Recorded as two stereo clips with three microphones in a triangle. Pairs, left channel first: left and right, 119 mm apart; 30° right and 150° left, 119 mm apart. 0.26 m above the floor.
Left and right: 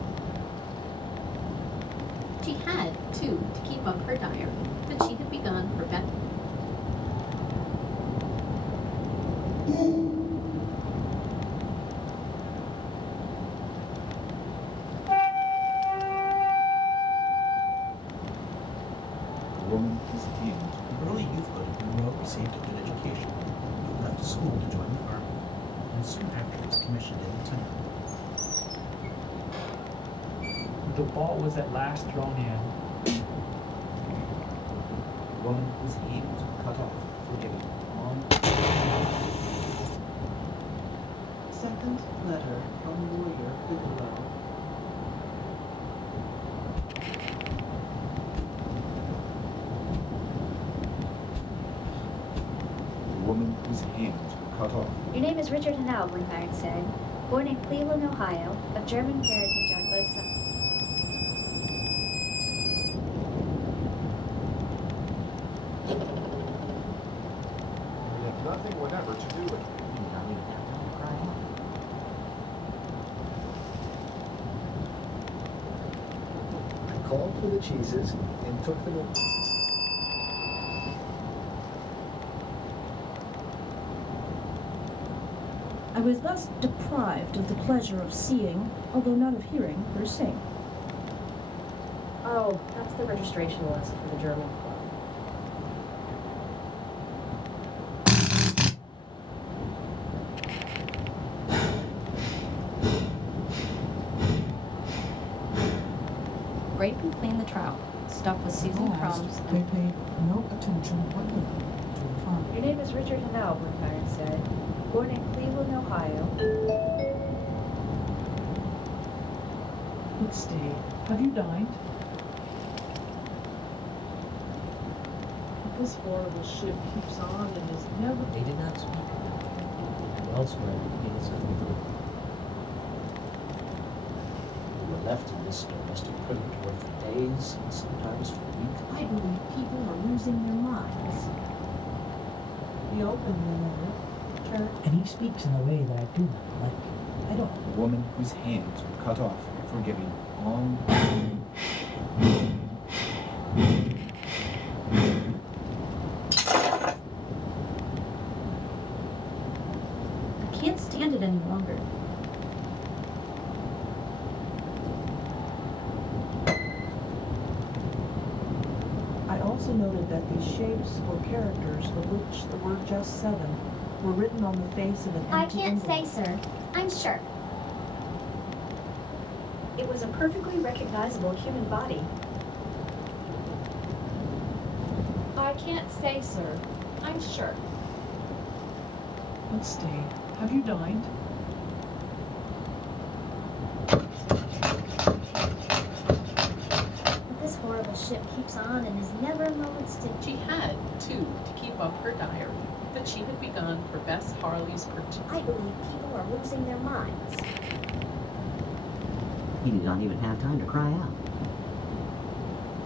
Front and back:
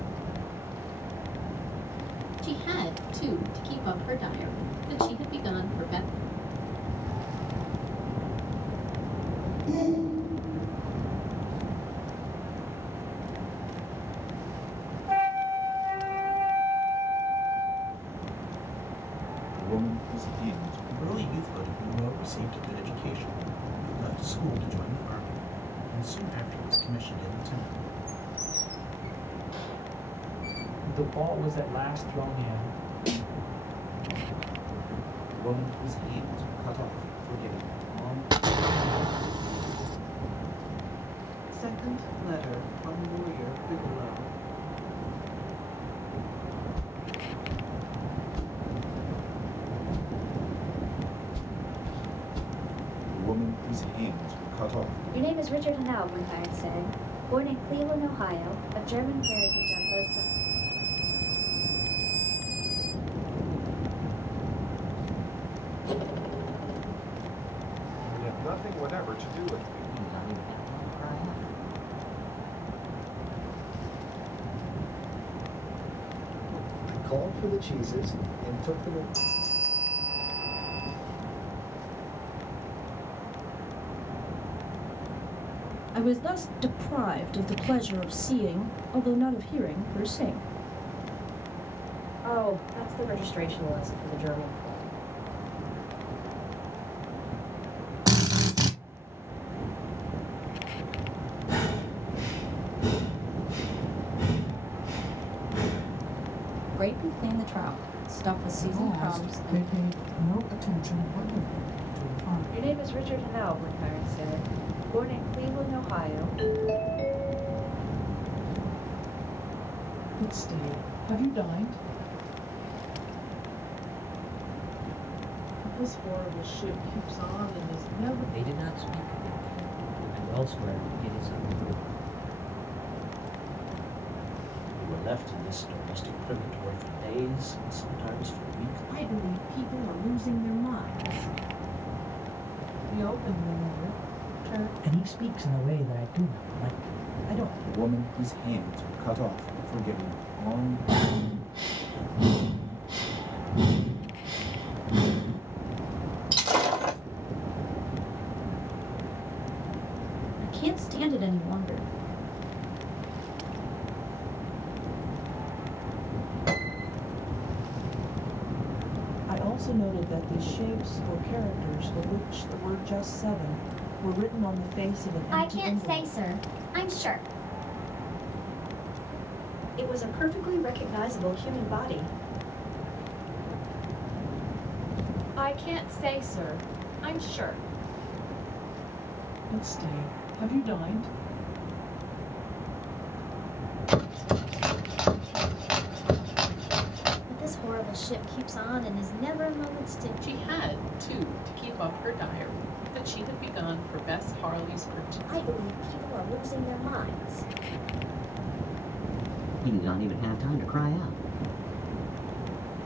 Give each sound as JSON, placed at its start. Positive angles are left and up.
{"t": 2.4, "sound": "a woman speaking", "azimuth_deg": 10, "distance_m": 2.0}
{"t": 5.0, "sound": "a thud", "azimuth_deg": -35, "distance_m": 0.9}
{"t": 9.7, "sound": "a shout", "azimuth_deg": 55, "distance_m": 1.5}
{"t": 15.1, "sound": "a flute", "azimuth_deg": 95, "distance_m": 1.0}
{"t": 19.6, "sound": "a man speaking", "azimuth_deg": -150, "distance_m": 2.5}
{"t": 20.9, "sound": "a man speaking", "azimuth_deg": 30, "distance_m": 1.9}
{"t": 26.7, "sound": "a squeak", "azimuth_deg": 10, "distance_m": 2.0}
{"t": 30.9, "sound": "a man speaking", "azimuth_deg": -170, "distance_m": 1.8}
{"t": 33.1, "sound": "a snare drum", "azimuth_deg": 15, "distance_m": 2.5}
{"t": 35.3, "sound": "a man speaking", "azimuth_deg": 20, "distance_m": 2.0}
{"t": 38.3, "sound": "an explosion", "azimuth_deg": 105, "distance_m": 0.5}
{"t": 41.5, "sound": "a woman speaking", "azimuth_deg": -135, "distance_m": 2.0}
{"t": 46.8, "sound": "a whoosh", "azimuth_deg": -165, "distance_m": 2.5}
{"t": 53.1, "sound": "a man speaking", "azimuth_deg": -160, "distance_m": 1.9}
{"t": 55.1, "sound": "a woman speaking", "azimuth_deg": 175, "distance_m": 1.3}
{"t": 59.2, "sound": "a scream", "azimuth_deg": 30, "distance_m": 2.5}
{"t": 65.8, "sound": "cutlery clinking", "azimuth_deg": -70, "distance_m": 0.9}
{"t": 68.0, "sound": "a man speaking", "azimuth_deg": -105, "distance_m": 1.6}
{"t": 69.9, "sound": "a man speaking", "azimuth_deg": -55, "distance_m": 1.4}
{"t": 76.9, "sound": "a man speaking", "azimuth_deg": 15, "distance_m": 3.0}
{"t": 79.1, "sound": "a bell", "azimuth_deg": -70, "distance_m": 1.1}
{"t": 85.9, "sound": "a woman speaking", "azimuth_deg": -100, "distance_m": 1.0}
{"t": 92.2, "sound": "a woman speaking", "azimuth_deg": 25, "distance_m": 1.9}
{"t": 98.1, "sound": "a drill", "azimuth_deg": -165, "distance_m": 0.8}
{"t": 101.5, "sound": "breathing", "azimuth_deg": 30, "distance_m": 1.2}
{"t": 106.8, "sound": "a woman speaking", "azimuth_deg": -170, "distance_m": 1.1}
{"t": 108.6, "sound": "a woman speaking", "azimuth_deg": -70, "distance_m": 1.6}
{"t": 112.5, "sound": "a woman speaking", "azimuth_deg": 75, "distance_m": 1.3}
{"t": 116.4, "sound": "a doorbell", "azimuth_deg": 40, "distance_m": 3.0}
{"t": 120.2, "sound": "a woman speaking", "azimuth_deg": -25, "distance_m": 1.1}
{"t": 125.6, "sound": "a woman speaking", "azimuth_deg": 35, "distance_m": 1.1}
{"t": 128.3, "sound": "a man speaking", "azimuth_deg": 80, "distance_m": 1.3}
{"t": 134.8, "sound": "a man speaking", "azimuth_deg": -145, "distance_m": 2.5}
{"t": 138.9, "sound": "a woman speaking", "azimuth_deg": 40, "distance_m": 2.5}
{"t": 142.9, "sound": "a woman speaking", "azimuth_deg": 110, "distance_m": 1.2}
{"t": 144.8, "sound": "a man speaking", "azimuth_deg": 70, "distance_m": 1.2}
{"t": 147.7, "sound": "a man speaking", "azimuth_deg": -25, "distance_m": 1.1}
{"t": 150.9, "sound": "breathing", "azimuth_deg": -165, "distance_m": 1.1}
{"t": 156.3, "sound": "breaking glass", "azimuth_deg": -165, "distance_m": 2.0}
{"t": 160.4, "sound": "a woman speaking", "azimuth_deg": 20, "distance_m": 3.0}
{"t": 166.5, "sound": "a piano", "azimuth_deg": 150, "distance_m": 1.6}
{"t": 169.3, "sound": "a woman speaking", "azimuth_deg": 10, "distance_m": 2.5}
{"t": 175.3, "sound": "a woman speaking", "azimuth_deg": 100, "distance_m": 1.4}
{"t": 179.8, "sound": "a woman speaking", "azimuth_deg": 15, "distance_m": 3.0}
{"t": 185.4, "sound": "a woman speaking", "azimuth_deg": -130, "distance_m": 2.0}
{"t": 189.5, "sound": "a woman speaking", "azimuth_deg": 5, "distance_m": 3.0}
{"t": 193.9, "sound": "chopping", "azimuth_deg": -140, "distance_m": 0.9}
{"t": 197.3, "sound": "a woman speaking", "azimuth_deg": -115, "distance_m": 1.0}
{"t": 200.2, "sound": "a woman speaking", "azimuth_deg": 30, "distance_m": 2.0}
{"t": 205.3, "sound": "a woman speaking", "azimuth_deg": 125, "distance_m": 1.0}
{"t": 209.6, "sound": "a man speaking", "azimuth_deg": 25, "distance_m": 2.5}